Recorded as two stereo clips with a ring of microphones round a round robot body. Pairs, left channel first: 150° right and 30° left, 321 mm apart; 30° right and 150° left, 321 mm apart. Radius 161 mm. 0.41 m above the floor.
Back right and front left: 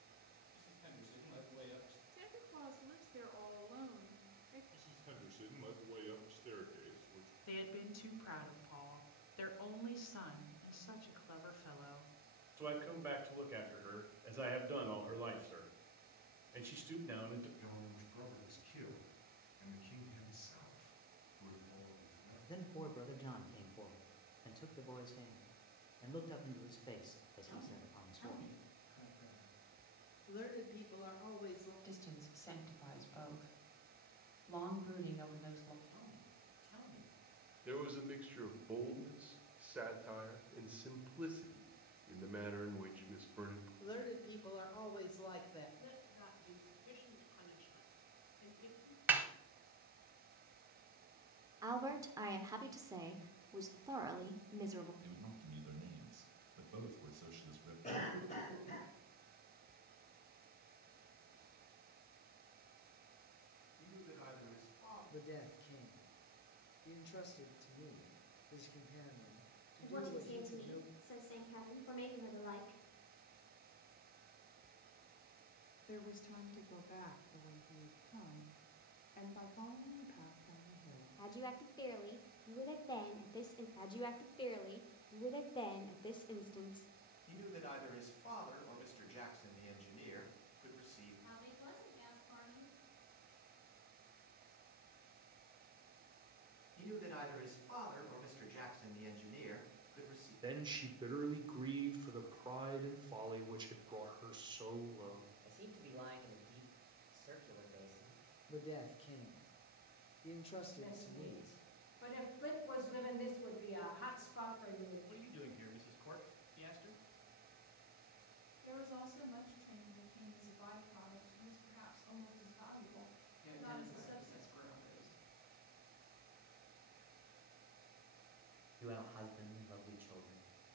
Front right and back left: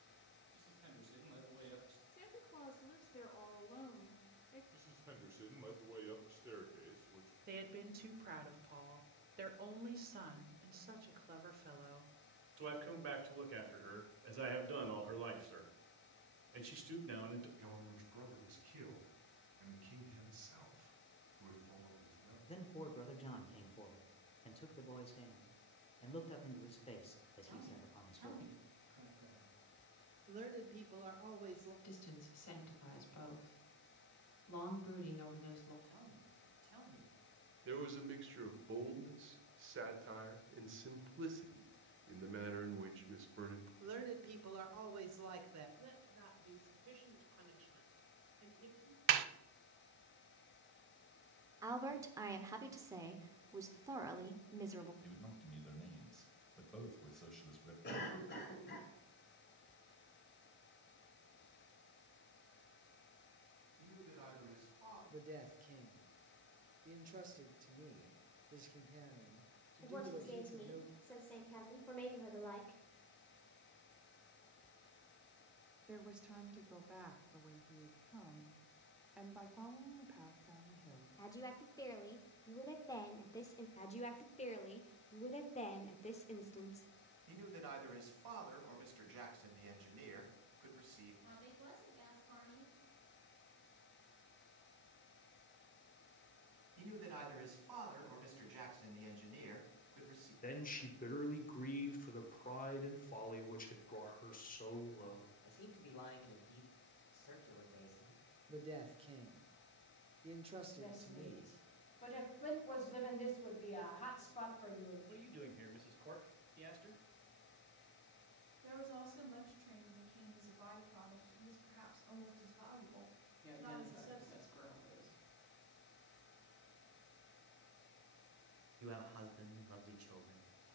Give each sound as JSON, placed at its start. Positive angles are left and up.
{"t": 0.5, "sound": "a man speaking", "azimuth_deg": -175, "distance_m": 4.0}
{"t": 2.1, "sound": "a woman speaking", "azimuth_deg": 10, "distance_m": 1.0}
{"t": 4.7, "sound": "a man speaking", "azimuth_deg": 75, "distance_m": 1.0}
{"t": 7.5, "sound": "a woman speaking", "azimuth_deg": -160, "distance_m": 1.2}
{"t": 12.6, "sound": "a man speaking", "azimuth_deg": 110, "distance_m": 1.9}
{"t": 17.6, "sound": "a man speaking", "azimuth_deg": 165, "distance_m": 3.0}
{"t": 22.5, "sound": "a man speaking", "azimuth_deg": -85, "distance_m": 1.2}
{"t": 27.4, "sound": "a man speaking", "azimuth_deg": 155, "distance_m": 4.5}
{"t": 30.3, "sound": "a man speaking", "azimuth_deg": -170, "distance_m": 0.8}
{"t": 31.8, "sound": "a woman speaking", "azimuth_deg": -70, "distance_m": 1.8}
{"t": 35.8, "sound": "a man speaking", "azimuth_deg": 165, "distance_m": 3.5}
{"t": 37.6, "sound": "a man speaking", "azimuth_deg": 115, "distance_m": 1.3}
{"t": 43.8, "sound": "a man speaking", "azimuth_deg": 135, "distance_m": 1.0}
{"t": 45.8, "sound": "a woman speaking", "azimuth_deg": -175, "distance_m": 2.0}
{"t": 49.1, "sound": "a snare drum", "azimuth_deg": 115, "distance_m": 0.6}
{"t": 51.6, "sound": "a woman speaking", "azimuth_deg": 90, "distance_m": 0.8}
{"t": 55.0, "sound": "a man speaking", "azimuth_deg": 60, "distance_m": 1.7}
{"t": 57.8, "sound": "a cough", "azimuth_deg": -85, "distance_m": 2.5}
{"t": 63.8, "sound": "a man speaking", "azimuth_deg": 155, "distance_m": 3.5}
{"t": 65.1, "sound": "a man speaking", "azimuth_deg": -170, "distance_m": 1.0}
{"t": 69.8, "sound": "a woman speaking", "azimuth_deg": -115, "distance_m": 1.1}
{"t": 75.9, "sound": "a woman speaking", "azimuth_deg": -125, "distance_m": 1.0}
{"t": 81.2, "sound": "a woman speaking", "azimuth_deg": -90, "distance_m": 0.8}
{"t": 83.8, "sound": "a woman speaking", "azimuth_deg": -85, "distance_m": 0.8}
{"t": 87.3, "sound": "a man speaking", "azimuth_deg": 140, "distance_m": 2.0}
{"t": 91.2, "sound": "a woman speaking", "azimuth_deg": -175, "distance_m": 2.0}
{"t": 96.8, "sound": "a man speaking", "azimuth_deg": 145, "distance_m": 4.0}
{"t": 100.4, "sound": "a man speaking", "azimuth_deg": -25, "distance_m": 1.1}
{"t": 105.4, "sound": "a man speaking", "azimuth_deg": -30, "distance_m": 1.4}
{"t": 108.5, "sound": "a man speaking", "azimuth_deg": 180, "distance_m": 0.8}
{"t": 110.8, "sound": "a woman speaking", "azimuth_deg": -95, "distance_m": 2.5}
{"t": 115.1, "sound": "a man speaking", "azimuth_deg": -155, "distance_m": 1.8}
{"t": 118.6, "sound": "a woman speaking", "azimuth_deg": 175, "distance_m": 5.0}
{"t": 123.4, "sound": "a woman speaking", "azimuth_deg": -105, "distance_m": 2.5}
{"t": 128.8, "sound": "a man speaking", "azimuth_deg": 115, "distance_m": 1.9}